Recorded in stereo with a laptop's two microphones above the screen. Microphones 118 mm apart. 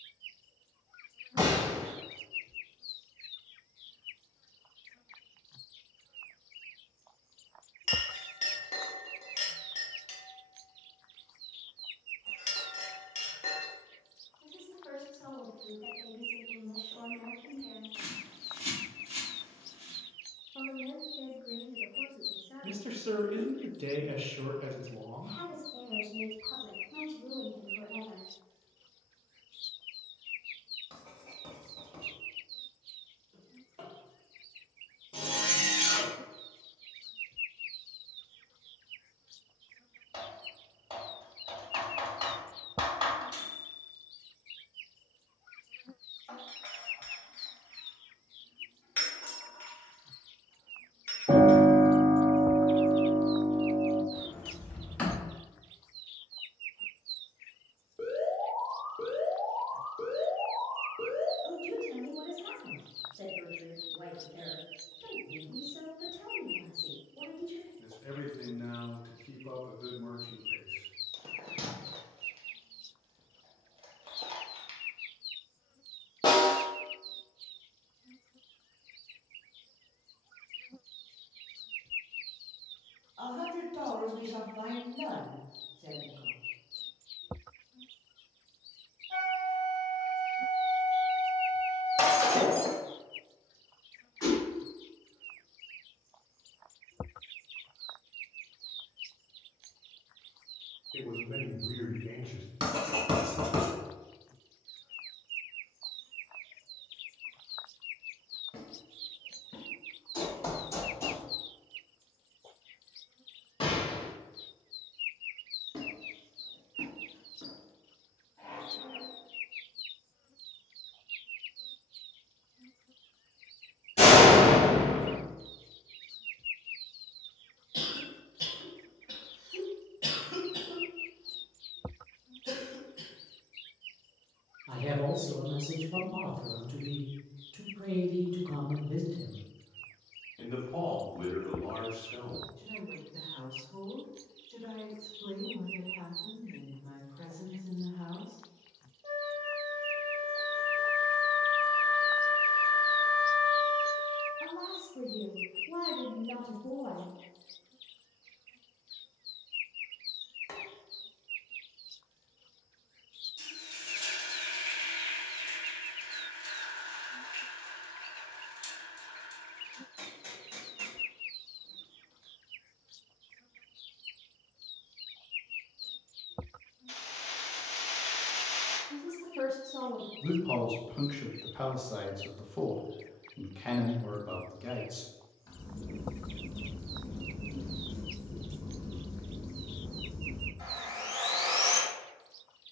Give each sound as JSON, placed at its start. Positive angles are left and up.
{"t": 1.4, "sound": "a gunshot", "side_deg": -40, "distance_m": 1.2}
{"t": 7.9, "sound": "a clink", "side_deg": 75, "distance_m": 0.6}
{"t": 14.4, "sound": "a woman speaking", "side_deg": 15, "distance_m": 1.3}
{"t": 17.9, "sound": "a bird", "side_deg": -60, "distance_m": 0.7}
{"t": 20.6, "sound": "a woman speaking", "side_deg": 20, "distance_m": 0.5}
{"t": 22.6, "sound": "a man speaking", "side_deg": -65, "distance_m": 0.5}
{"t": 25.2, "sound": "a woman speaking", "side_deg": 30, "distance_m": 1.4}
{"t": 30.9, "sound": "writing", "side_deg": -40, "distance_m": 1.2}
{"t": 33.3, "sound": "a drawer", "side_deg": -65, "distance_m": 1.0}
{"t": 35.1, "sound": "a zipper", "side_deg": 50, "distance_m": 0.7}
{"t": 40.1, "sound": "typing on a keyboard", "side_deg": -45, "distance_m": 1.2}
{"t": 43.3, "sound": "a microwave", "side_deg": -40, "distance_m": 0.9}
{"t": 46.3, "sound": "a doorbell", "side_deg": 15, "distance_m": 0.9}
{"t": 51.3, "sound": "a piano", "side_deg": -45, "distance_m": 0.6}
{"t": 54.1, "sound": "a sliding door", "side_deg": 10, "distance_m": 0.8}
{"t": 58.0, "sound": "an alarm", "side_deg": 20, "distance_m": 0.9}
{"t": 61.4, "sound": "a woman speaking", "side_deg": -35, "distance_m": 1.4}
{"t": 67.8, "sound": "a man speaking", "side_deg": 30, "distance_m": 0.8}
{"t": 71.1, "sound": "a bell", "side_deg": -55, "distance_m": 0.6}
{"t": 76.2, "sound": "a snare drum", "side_deg": 40, "distance_m": 0.5}
{"t": 83.2, "sound": "a woman speaking", "side_deg": -60, "distance_m": 1.0}
{"t": 89.1, "sound": "a flute", "side_deg": -45, "distance_m": 1.4}
{"t": 92.0, "sound": "breaking glass", "side_deg": -25, "distance_m": 1.4}
{"t": 94.2, "sound": "a whoosh", "side_deg": 35, "distance_m": 0.8}
{"t": 100.9, "sound": "a man speaking", "side_deg": 60, "distance_m": 0.9}
{"t": 102.6, "sound": "writing", "side_deg": -50, "distance_m": 1.4}
{"t": 108.5, "sound": "a squeak", "side_deg": 55, "distance_m": 1.1}
{"t": 110.1, "sound": "running footsteps", "side_deg": 30, "distance_m": 1.5}
{"t": 113.6, "sound": "a gunshot", "side_deg": 50, "distance_m": 0.5}
{"t": 115.7, "sound": "a squeak", "side_deg": -40, "distance_m": 1.2}
{"t": 118.4, "sound": "a squeak", "side_deg": 20, "distance_m": 1.4}
{"t": 124.0, "sound": "a door slam", "side_deg": 70, "distance_m": 0.8}
{"t": 127.7, "sound": "a cough", "side_deg": -30, "distance_m": 1.2}
{"t": 134.7, "sound": "a man speaking", "side_deg": -50, "distance_m": 0.7}
{"t": 140.4, "sound": "a man speaking", "side_deg": 40, "distance_m": 1.1}
{"t": 142.6, "sound": "a woman speaking", "side_deg": -45, "distance_m": 1.1}
{"t": 149.0, "sound": "a flute", "side_deg": -50, "distance_m": 0.5}
{"t": 154.4, "sound": "a woman speaking", "side_deg": 50, "distance_m": 0.6}
{"t": 160.5, "sound": "boiling", "side_deg": 25, "distance_m": 0.7}
{"t": 163.4, "sound": "frying", "side_deg": -40, "distance_m": 1.0}
{"t": 169.9, "sound": "a gunshot", "side_deg": -15, "distance_m": 0.8}
{"t": 176.9, "sound": "keys jangling", "side_deg": 75, "distance_m": 0.6}
{"t": 178.9, "sound": "a woman speaking", "side_deg": -35, "distance_m": 0.8}
{"t": 180.2, "sound": "a man speaking", "side_deg": -5, "distance_m": 0.7}
{"t": 185.5, "sound": "a crack", "side_deg": 35, "distance_m": 0.6}
{"t": 190.6, "sound": "sawing", "side_deg": -35, "distance_m": 1.3}